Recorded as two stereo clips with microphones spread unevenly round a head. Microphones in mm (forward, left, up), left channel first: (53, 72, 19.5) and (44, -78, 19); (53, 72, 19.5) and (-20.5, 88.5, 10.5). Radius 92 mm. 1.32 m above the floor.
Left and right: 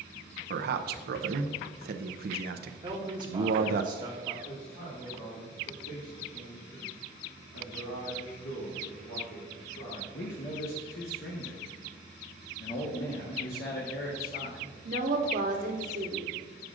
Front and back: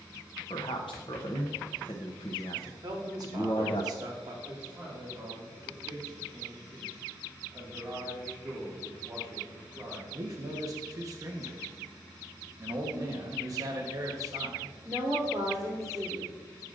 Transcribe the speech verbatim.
"Perhaps, brother," said the ecclesiastic, "Elvin's "you are father got the stuck by his family on the Fleet Main Street, and the live dog is watching his drive." "We've noticed two strangers, an old man who sat at Eric's side." No applause ensued.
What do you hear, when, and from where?
0.5 s a man speaking: 75° right, 0.5 m
2.8 s a man speaking: 160° right, 1.0 m
4.4 s a man speaking: 100° left, 2 m
10.1 s a man speaking: 125° left, 1.0 m
14.8 s a woman speaking: 135° right, 1.0 m